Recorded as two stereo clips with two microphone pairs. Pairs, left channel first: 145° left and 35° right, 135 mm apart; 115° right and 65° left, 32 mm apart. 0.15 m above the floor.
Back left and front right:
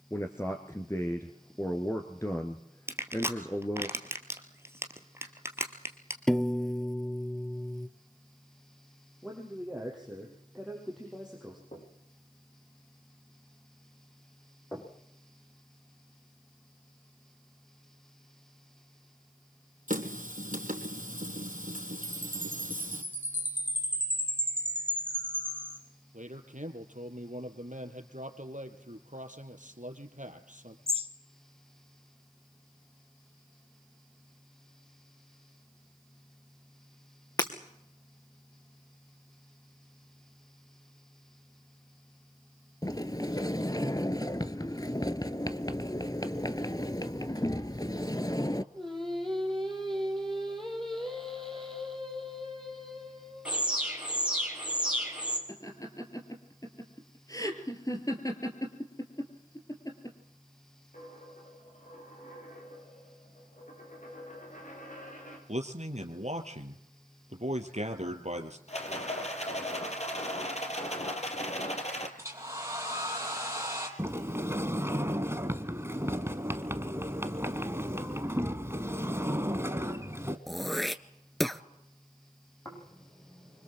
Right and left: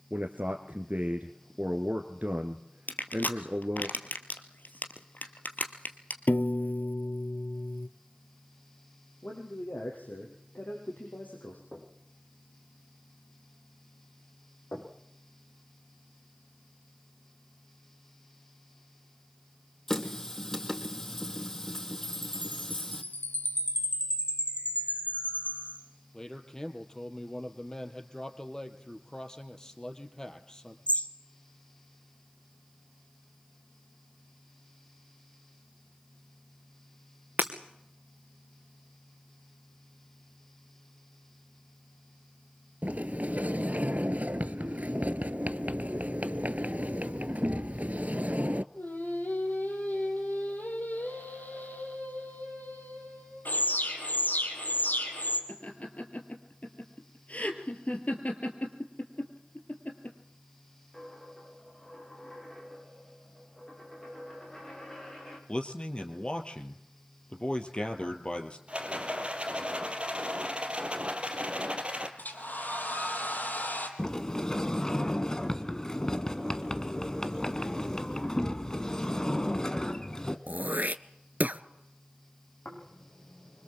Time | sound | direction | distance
0.1 | a man speaking | 80° left | 1.9 m
2.9 | crushing | 105° right | 2 m
6.3 | a piano | 130° right | 0.8 m
9.2 | a man speaking | 125° right | 6.5 m
11.7 | knocking | straight behind | 8 m
14.7 | knocking | 140° right | 8 m
19.9 | a running tap | 40° right | 4 m
22.0 | a chime | 110° right | 5 m
26.1 | a man speaking | 45° right | 3.5 m
30.9 | a bird | 75° right | 1.3 m
37.4 | breaking glass | 85° left | 3.5 m
42.8 | a sliding door | 85° left | 0.7 m
48.7 | singing | 125° right | 5.5 m
53.5 | an alarm | 115° right | 6 m
55.5 | laughter | 155° right | 4 m
60.9 | a dropped coin | 165° left | 9.5 m
65.5 | a man speaking | 60° right | 3 m
68.7 | a rattle | 115° left | 3.5 m
72.2 | a hair dryer | 105° right | 5.5 m
74.0 | a sliding door | 80° right | 1.4 m
80.5 | throat clearing | 55° left | 0.8 m
82.7 | snoring | 145° right | 9 m